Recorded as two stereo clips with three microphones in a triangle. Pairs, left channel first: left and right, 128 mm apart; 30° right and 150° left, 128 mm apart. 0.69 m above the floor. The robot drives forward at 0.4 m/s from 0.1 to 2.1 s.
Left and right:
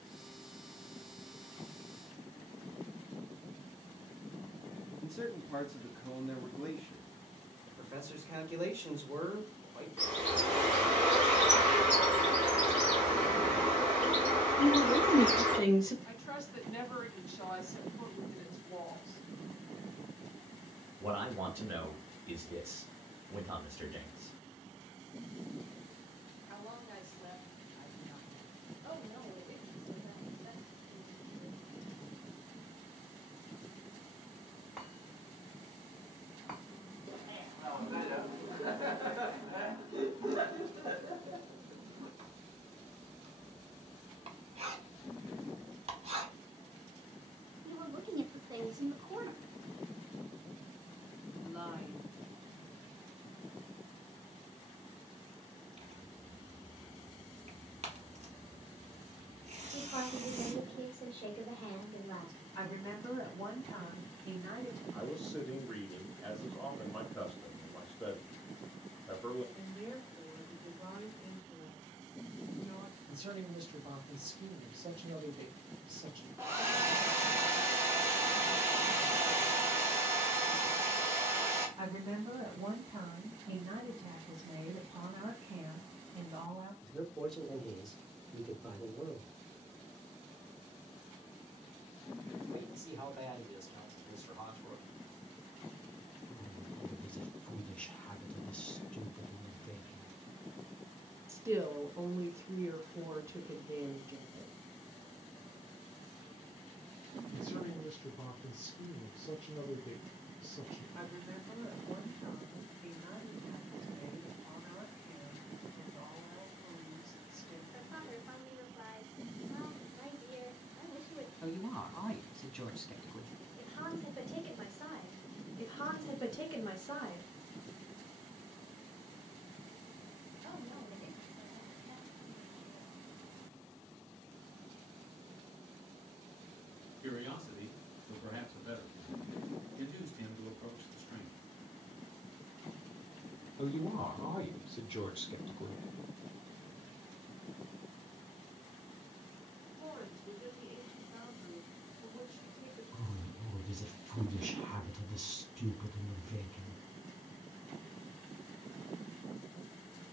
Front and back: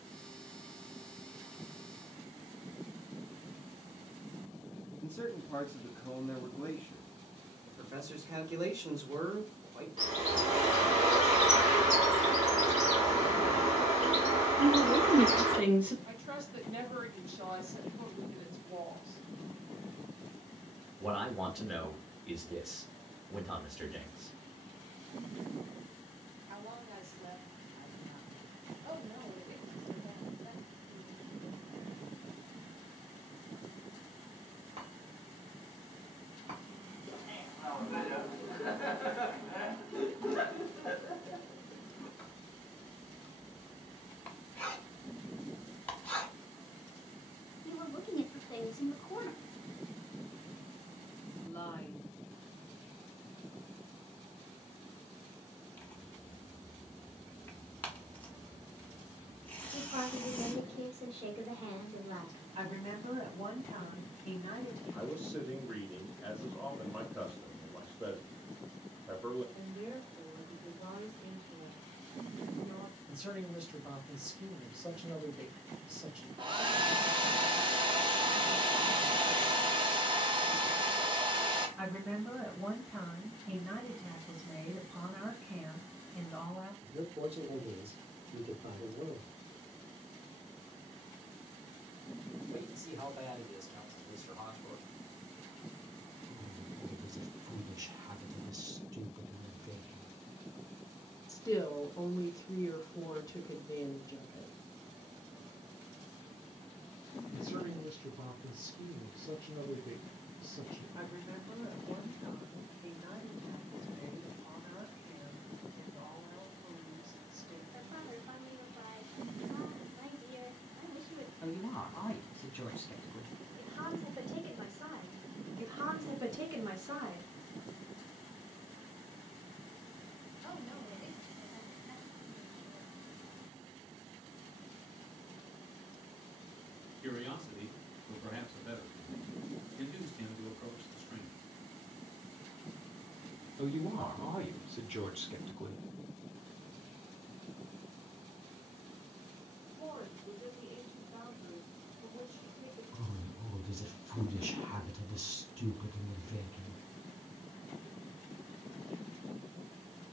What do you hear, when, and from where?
5.0 s a man speaking: 5° left, 1.1 m
7.7 s a man speaking: 155° right, 0.9 m
10.0 s a bird: 170° left, 1.6 m
14.6 s a woman speaking: 90° left, 0.7 m
16.1 s a woman speaking: 155° left, 1.2 m
21.0 s a man speaking: 125° right, 0.8 m
26.5 s a man speaking: 165° left, 1.0 m
28.8 s a woman speaking: 150° right, 1.1 m
34.8 s a chime: straight behind, 1.3 m
37.1 s laughter: 105° right, 1.1 m
42.2 s writing: 105° right, 0.7 m
47.6 s a woman speaking: 60° right, 0.6 m
51.4 s a woman speaking: 30° right, 0.8 m
55.8 s tearing paper: 105° right, 0.9 m
59.7 s a woman speaking: 175° left, 1.7 m
62.5 s a woman speaking: 150° left, 1.9 m
64.9 s a man speaking: straight behind, 1.1 m
69.5 s a woman speaking: straight behind, 1.9 m
73.1 s a man speaking: 130° right, 1.0 m
76.4 s a hair dryer: 160° right, 0.6 m
81.8 s a woman speaking: 130° right, 1.0 m
86.8 s a man speaking: 175° left, 0.8 m
92.5 s a man speaking: 160° left, 1.9 m
96.3 s a woman speaking: 160° left, 0.5 m
101.3 s a woman speaking: 50° right, 0.5 m
107.3 s a man speaking: 125° left, 1.1 m
111.0 s a woman speaking: 170° left, 1.1 m
117.7 s a woman speaking: 170° right, 0.8 m
121.4 s a woman speaking: 15° left, 0.7 m
123.6 s a woman speaking: straight behind, 1.4 m
125.6 s a woman speaking: 120° left, 1.1 m
130.4 s a woman speaking: 120° right, 1.4 m
137.0 s a man speaking: 135° right, 1.2 m
143.6 s a woman speaking: 125° left, 1.1 m
149.8 s a woman speaking: 175° right, 2 m
152.9 s a woman speaking: straight behind, 2.5 m